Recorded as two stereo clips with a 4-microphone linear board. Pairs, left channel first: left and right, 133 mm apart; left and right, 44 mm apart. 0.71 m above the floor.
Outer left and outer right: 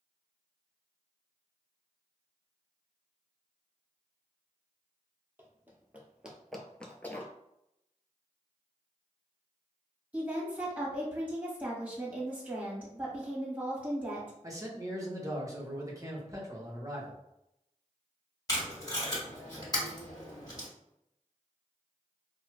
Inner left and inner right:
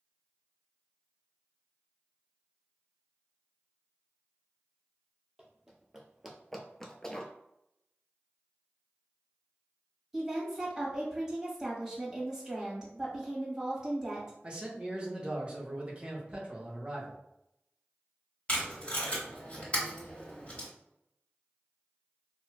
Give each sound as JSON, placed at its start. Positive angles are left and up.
{"t": 5.4, "sound": "running footsteps", "side_deg": -15, "distance_m": 1.0}
{"t": 10.1, "sound": "a woman speaking", "side_deg": -10, "distance_m": 1.4}
{"t": 14.4, "sound": "a man speaking", "side_deg": -25, "distance_m": 0.9}
{"t": 18.5, "sound": "tape being pulled", "side_deg": 30, "distance_m": 1.5}